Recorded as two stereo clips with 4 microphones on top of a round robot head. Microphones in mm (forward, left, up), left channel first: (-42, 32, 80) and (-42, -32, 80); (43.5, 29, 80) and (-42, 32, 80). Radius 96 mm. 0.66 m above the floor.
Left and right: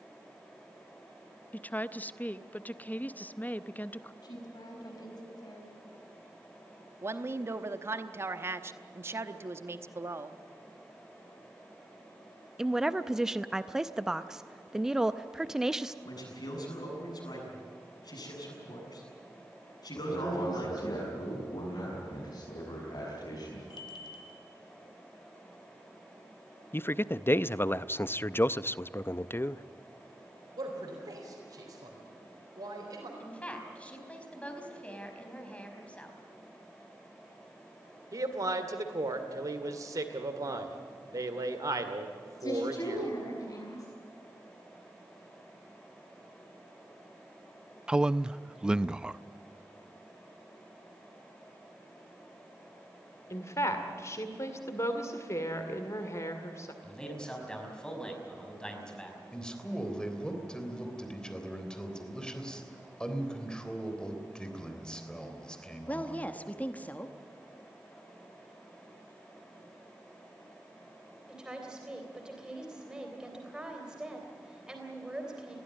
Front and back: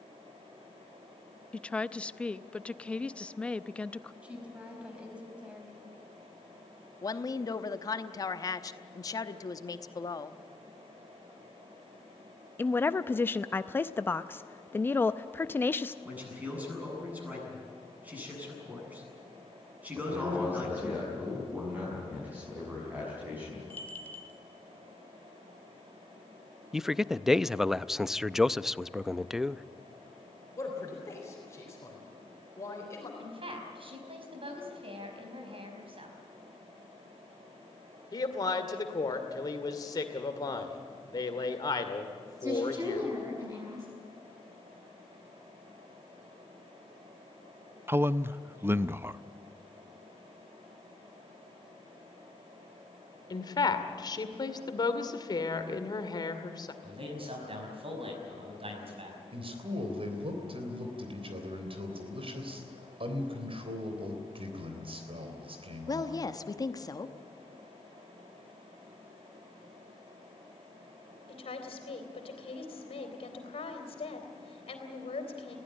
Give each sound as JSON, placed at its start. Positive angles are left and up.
{"t": 1.5, "sound": "a woman speaking", "azimuth_deg": 60, "distance_m": 0.7}
{"t": 4.2, "sound": "a woman speaking", "azimuth_deg": 105, "distance_m": 5.0}
{"t": 7.0, "sound": "a woman speaking", "azimuth_deg": -45, "distance_m": 1.0}
{"t": 12.6, "sound": "a woman speaking", "azimuth_deg": -20, "distance_m": 0.6}
{"t": 16.1, "sound": "a man speaking", "azimuth_deg": 105, "distance_m": 8.0}
{"t": 19.9, "sound": "a man speaking", "azimuth_deg": 110, "distance_m": 5.0}
{"t": 23.7, "sound": "a bell", "azimuth_deg": 70, "distance_m": 1.0}
{"t": 26.7, "sound": "a man speaking", "azimuth_deg": 95, "distance_m": 0.6}
{"t": 30.6, "sound": "a man speaking", "azimuth_deg": -60, "distance_m": 4.0}
{"t": 33.2, "sound": "a woman speaking", "azimuth_deg": 160, "distance_m": 4.0}
{"t": 38.1, "sound": "a man speaking", "azimuth_deg": -50, "distance_m": 2.0}
{"t": 42.4, "sound": "a woman speaking", "azimuth_deg": 125, "distance_m": 8.0}
{"t": 47.9, "sound": "a man speaking", "azimuth_deg": -155, "distance_m": 0.5}
{"t": 53.3, "sound": "a woman speaking", "azimuth_deg": 40, "distance_m": 2.0}
{"t": 56.8, "sound": "a man speaking", "azimuth_deg": 170, "distance_m": 5.5}
{"t": 59.3, "sound": "a man speaking", "azimuth_deg": 170, "distance_m": 3.5}
{"t": 65.9, "sound": "a woman speaking", "azimuth_deg": 25, "distance_m": 1.3}
{"t": 71.3, "sound": "a woman speaking", "azimuth_deg": -10, "distance_m": 3.5}